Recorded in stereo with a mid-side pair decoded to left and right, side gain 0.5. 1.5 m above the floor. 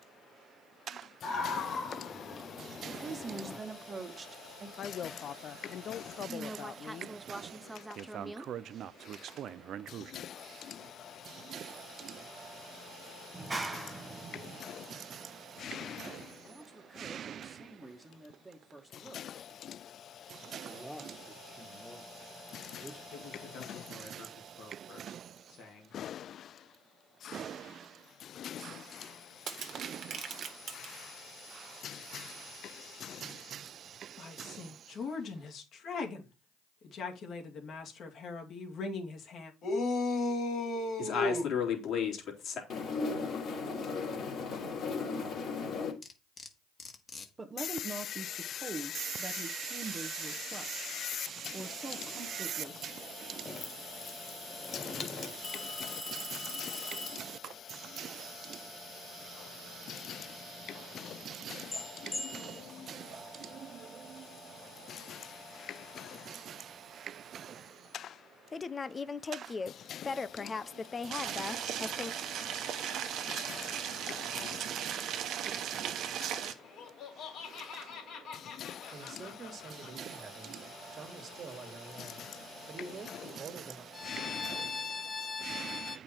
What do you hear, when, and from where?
1.2 s a scream: 50° left, 3.5 m; by 3.6 s 15° left, 1.7 m
2.9 s a woman speaking: 35° right, 1.8 m
4.8 s a woman speaking: 50° left, 0.6 m
6.3 s a woman speaking: 15° right, 0.8 m
8.0 s a man speaking: 60° right, 0.6 m
13.3 s a clap: 20° right, 1.2 m
16.4 s a man speaking: 10° right, 1.7 m
20.6 s a man speaking: 5° right, 1.8 m
23.1 s a man speaking: 65° left, 2 m
29.5 s crushing: 55° right, 1.7 m
34.2 s a woman speaking: 55° left, 2.5 m
39.6 s a shout: 55° left, 3.5 m
41.0 s a man speaking: 60° left, 3 m
42.7 s dishes clattering: 50° left, 3 m
46.0 s cutlery clinking: 35° left, 1.8 m
47.4 s a woman speaking: 30° right, 1.1 m
53.5 s dripping: 40° left, 2.5 m
55.4 s a phone ringing: 50° left, 3 m
57.4 s a splash: 65° right, 1.0 m
61.7 s a bell: 15° left, 1.5 m
68.5 s a woman speaking: 25° left, 0.7 m
71.1 s boiling: 65° right, 1.1 m
76.6 s laughter: 65° left, 3 m
78.9 s a man speaking: 45° right, 2.0 m
83.9 s a violin: 30° left, 1.5 m